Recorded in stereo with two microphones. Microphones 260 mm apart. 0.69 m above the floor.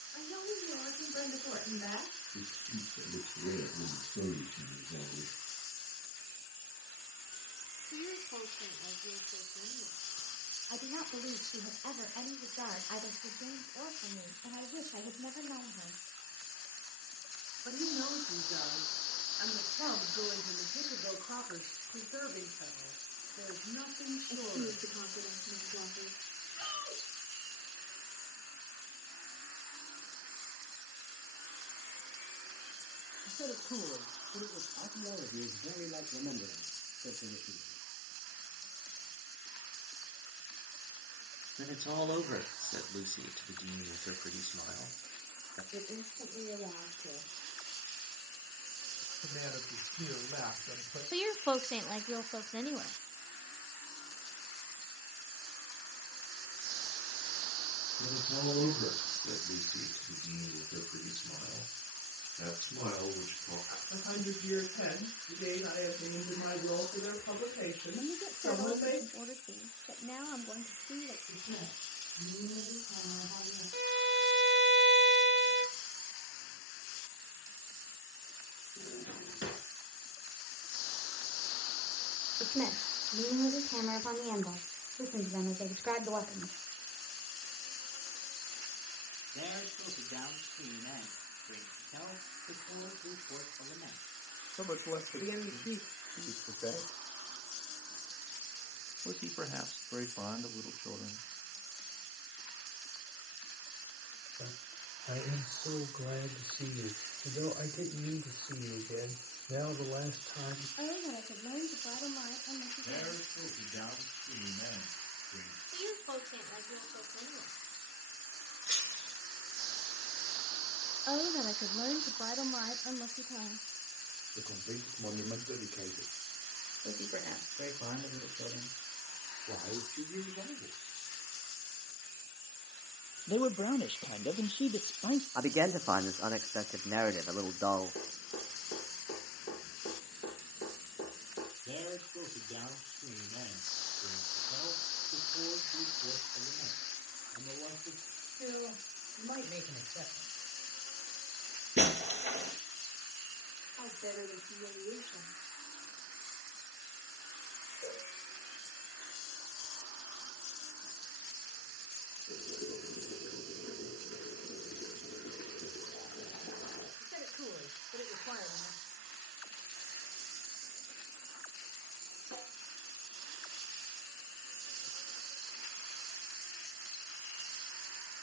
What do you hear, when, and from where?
0.1 s a woman speaking: 60° left (ahead or behind), 8 m
2.3 s a man speaking: 45° left (ahead or behind), 6.5 m
7.9 s a woman speaking: 65° left (ahead or behind), 1.4 m
10.7 s a woman speaking: 70° right (ahead or behind), 4 m
17.6 s a woman speaking: 65° right (ahead or behind), 4 m
24.3 s a woman speaking: 60° right (ahead or behind), 1.9 m
26.6 s a shout: 70° left (ahead or behind), 8 m
33.3 s a man speaking: 20° left (ahead or behind), 1.1 m
34.8 s a man speaking: 35° right (ahead or behind), 1.3 m
41.6 s a man speaking: 50° right (ahead or behind), 1.5 m
45.7 s a woman speaking: 20° right (ahead or behind), 3 m
49.2 s a man speaking: 65° right (ahead or behind), 3.5 m
51.1 s a woman speaking: centre (ahead or behind), 0.8 m
58.0 s a man speaking: 55° left (ahead or behind), 8.5 m
63.7 s a woman speaking: 70° left (ahead or behind), 5.5 m
68.0 s a woman speaking: 5° left (ahead or behind), 1.3 m
71.3 s a woman speaking: 70° left (ahead or behind), 4.5 m
73.7 s a violin: 45° right (ahead or behind), 0.6 m
78.8 s a drawer: 55° left (ahead or behind), 3.5 m
82.4 s a woman speaking: 5° right (ahead or behind), 2 m
89.3 s a man speaking: 75° right (ahead or behind), 4.5 m
94.6 s a woman speaking: 10° left (ahead or behind), 1.1 m
99.0 s a man speaking: 5° right (ahead or behind), 1.1 m
104.4 s a man speaking: 40° right (ahead or behind), 3.5 m
110.8 s a woman speaking: 20° left (ahead or behind), 1.7 m
112.8 s a man speaking: 60° left (ahead or behind), 4.5 m
115.7 s a woman speaking: 70° right (ahead or behind), 2.5 m
118.7 s breaking glass: 55° right (ahead or behind), 1.7 m
121.1 s a woman speaking: 10° right (ahead or behind), 0.8 m
124.3 s a man speaking: 40° right (ahead or behind), 1.9 m
126.8 s a man speaking: 35° right (ahead or behind), 2.5 m
129.5 s a man speaking: 35° right (ahead or behind), 2 m
133.3 s a man speaking: 25° left (ahead or behind), 0.5 m
135.3 s a man speaking: 10° right (ahead or behind), 0.6 m
137.9 s dripping: 45° left (ahead or behind), 7 m
141.7 s a man speaking: 25° right (ahead or behind), 2.5 m
148.2 s a man speaking: 40° right (ahead or behind), 3 m
151.8 s breaking glass: 45° right (ahead or behind), 4 m
153.8 s a woman speaking: 70° right (ahead or behind), 3 m
157.8 s a cowbell: 40° left (ahead or behind), 5.5 m
162.3 s boiling: 45° left (ahead or behind), 8 m
167.0 s a man speaking: 65° right (ahead or behind), 2.5 m
172.3 s a snare drum: 80° right, 2.5 m